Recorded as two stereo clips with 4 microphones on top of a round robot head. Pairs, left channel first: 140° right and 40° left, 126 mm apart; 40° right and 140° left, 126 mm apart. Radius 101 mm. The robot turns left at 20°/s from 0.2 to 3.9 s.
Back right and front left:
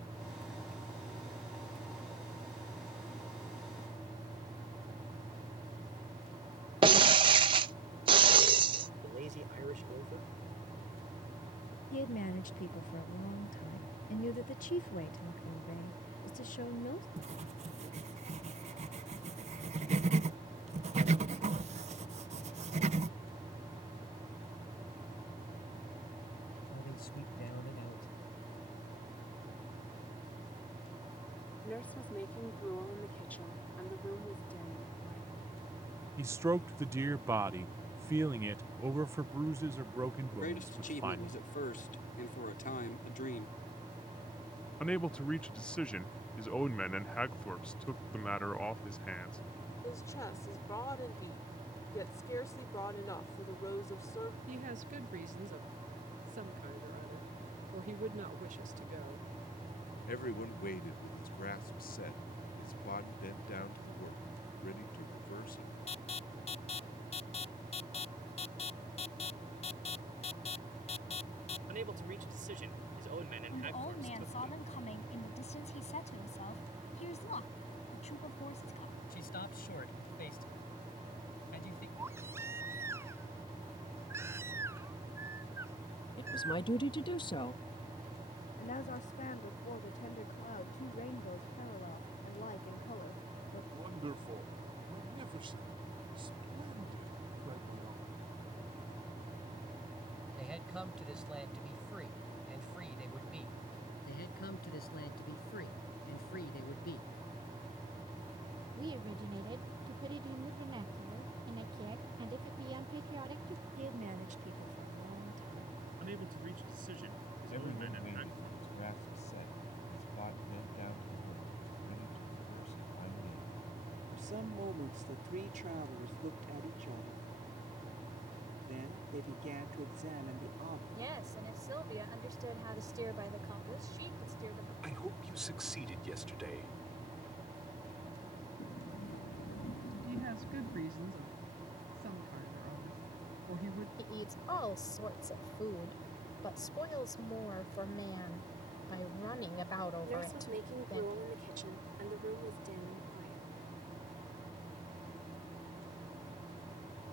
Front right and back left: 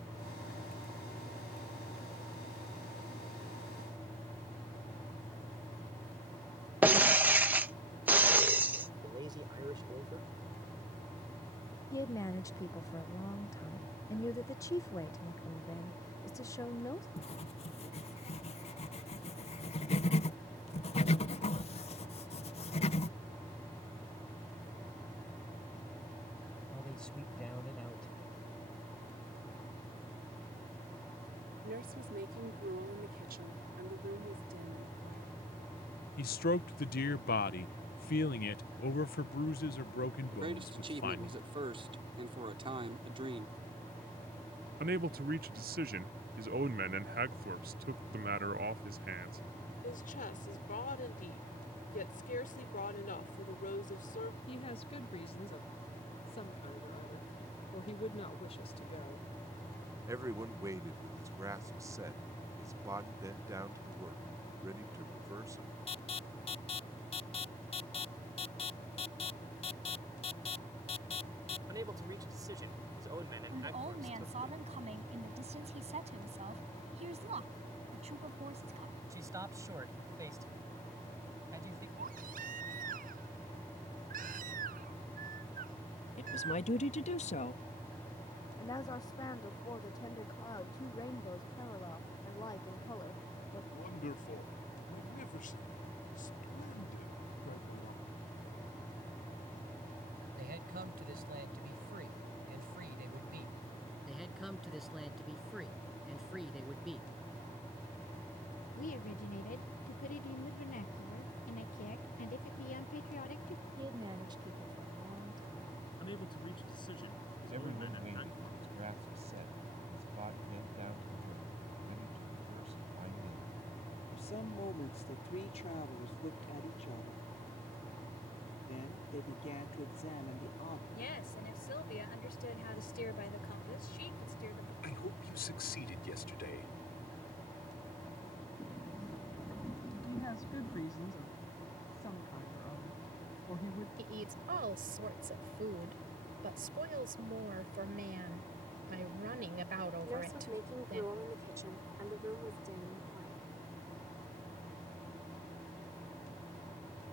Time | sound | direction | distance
6.8 | breaking glass | 70° left | ?
9.0 | a man speaking | 75° left | ?
11.9 | a woman speaking | 110° right | ?
17.2 | writing | straight ahead | ?
26.7 | a man speaking | 125° right | ?
31.6 | a woman speaking | 140° left | ?
36.2 | a man speaking | 30° right | ?
40.3 | a man speaking | 170° right | ?
44.8 | a man speaking | 140° left | ?
49.8 | a woman speaking | 70° right | ?
54.5 | a woman speaking | 10° left | ?
60.1 | a man speaking | 155° right | ?
65.9 | an alarm | 90° right | ?
71.7 | a man speaking | 70° left | ?
73.5 | a woman speaking | straight behind | ?
79.1 | a man speaking | 155° right | ?
82.0 | a baby crying | 115° left | ?
86.2 | a woman speaking | 80° right | ?
88.6 | a woman speaking | 105° right | ?
93.7 | a man speaking | 15° right | ?
100.4 | a man speaking | 125° left | ?
104.1 | a man speaking | 135° right | ?
108.8 | a woman speaking | 20° right | ?
113.8 | a woman speaking | 80° left | ?
116.0 | a man speaking | 15° left | ?
117.5 | a man speaking | straight behind | ?
124.1 | a woman speaking | 5° left | ?
130.9 | a woman speaking | 25° right | ?
134.8 | a man speaking | 45° right | ?
138.6 | a sliding door | 125° right | ?
140.1 | a woman speaking | 25° left | ?
144.0 | a woman speaking | 160° left | ?
150.1 | a woman speaking | 65° left | ?